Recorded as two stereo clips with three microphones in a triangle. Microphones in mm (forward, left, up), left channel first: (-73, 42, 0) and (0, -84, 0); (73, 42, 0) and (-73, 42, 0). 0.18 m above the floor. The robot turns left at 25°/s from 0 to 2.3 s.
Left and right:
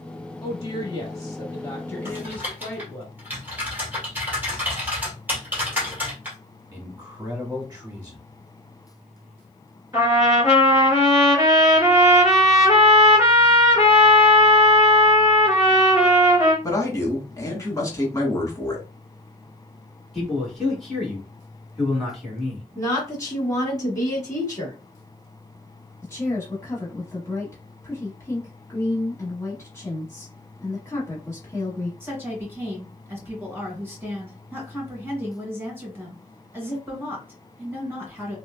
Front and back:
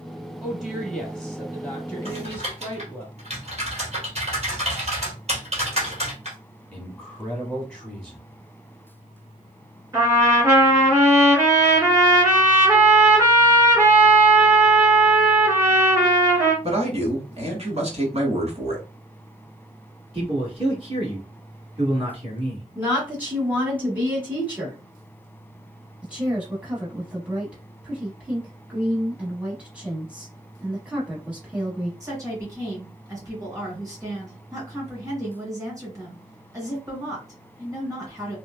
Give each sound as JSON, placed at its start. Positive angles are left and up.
{"t": 0.4, "sound": "a woman speaking", "azimuth_deg": 100, "distance_m": 1.2}
{"t": 2.0, "sound": "typing on a keyboard", "azimuth_deg": -130, "distance_m": 2.0}
{"t": 6.7, "sound": "a man speaking", "azimuth_deg": -80, "distance_m": 1.5}
{"t": 9.9, "sound": "a trumpet", "azimuth_deg": -120, "distance_m": 2.5}
{"t": 16.6, "sound": "a man speaking", "azimuth_deg": 180, "distance_m": 1.4}
{"t": 20.1, "sound": "a man speaking", "azimuth_deg": -150, "distance_m": 2.0}
{"t": 22.8, "sound": "a woman speaking", "azimuth_deg": 125, "distance_m": 1.4}
{"t": 26.0, "sound": "a woman speaking", "azimuth_deg": 120, "distance_m": 1.1}
{"t": 32.0, "sound": "a woman speaking", "azimuth_deg": -130, "distance_m": 1.9}